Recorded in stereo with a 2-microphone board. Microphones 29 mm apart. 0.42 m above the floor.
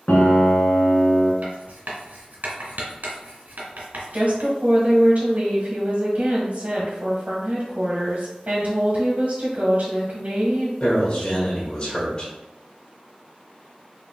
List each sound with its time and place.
0.1 s a piano: 65° left (ahead or behind), 1.0 m
1.4 s writing: 85° right, 1.3 m
4.1 s a woman speaking: 55° right (ahead or behind), 1.4 m
10.8 s a man speaking: 25° left (ahead or behind), 1.2 m